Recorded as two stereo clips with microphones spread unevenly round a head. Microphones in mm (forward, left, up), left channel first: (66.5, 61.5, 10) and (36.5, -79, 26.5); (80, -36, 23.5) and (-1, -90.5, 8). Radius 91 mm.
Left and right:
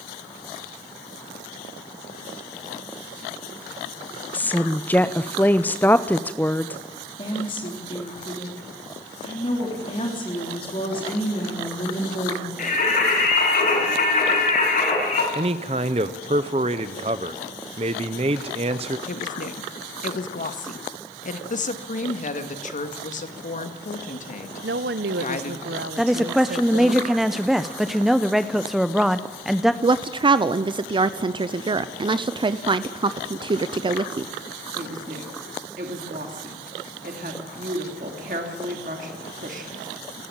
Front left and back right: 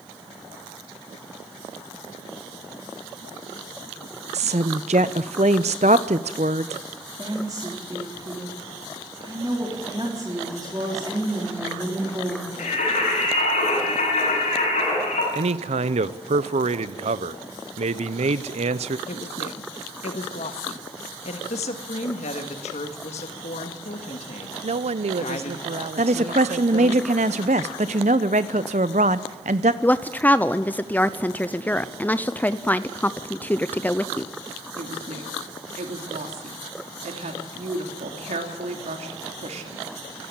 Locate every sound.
4.3 s a woman speaking: 160° left, 0.5 m
7.2 s a woman speaking: 140° left, 3.5 m
12.6 s singing: 60° left, 9 m
15.3 s a man speaking: 165° right, 0.7 m
19.1 s a woman speaking: 45° left, 1.4 m
21.5 s a woman speaking: 45° left, 2 m
24.6 s a woman speaking: 130° right, 0.7 m
26.0 s a woman speaking: 170° left, 0.6 m
29.8 s a woman speaking: 45° right, 0.7 m
34.8 s a woman speaking: 150° right, 2.5 m